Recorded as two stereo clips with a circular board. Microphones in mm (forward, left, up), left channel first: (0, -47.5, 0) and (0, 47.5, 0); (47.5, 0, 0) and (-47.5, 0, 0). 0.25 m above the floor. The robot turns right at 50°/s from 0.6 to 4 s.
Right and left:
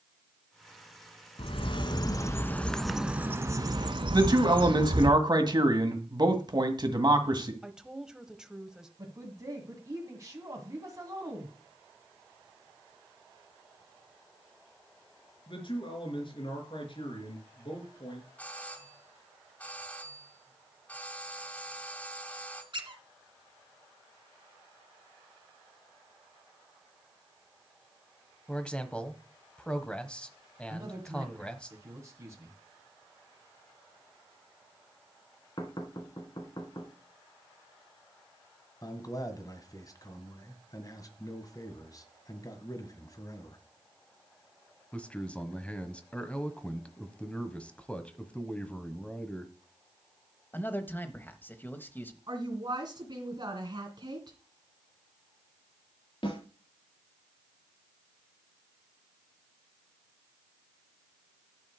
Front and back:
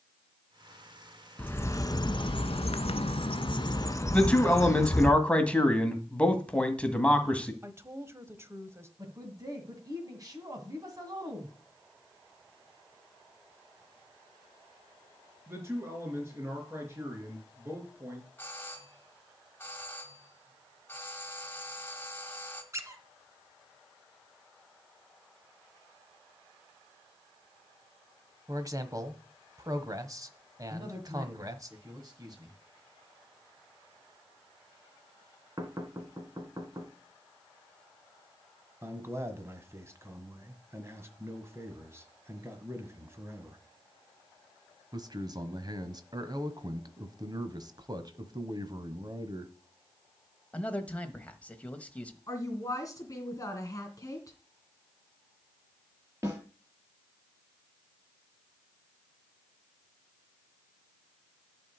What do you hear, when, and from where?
1.4 s a bird: 75° right, 0.8 m; by 5.1 s 55° left, 0.8 m
4.1 s a man speaking: 75° left, 1.7 m
7.6 s a woman speaking: 165° left, 1.1 m
9.0 s a woman speaking: 140° left, 2 m
15.5 s a man speaking: 115° right, 3.5 m
18.4 s a doorbell: 35° right, 1.7 m
22.7 s a squeak: 120° left, 1.5 m
28.5 s a man speaking: 160° right, 1.3 m
30.7 s a man speaking: 145° left, 2.5 m
35.6 s knocking: 130° right, 1.7 m
38.8 s a man speaking: 125° right, 1.6 m
44.9 s a man speaking: 160° right, 1.2 m
50.5 s a man speaking: 55° right, 1.0 m
52.3 s a woman speaking: 50° left, 2.5 m
56.2 s a snare drum: 120° right, 6.5 m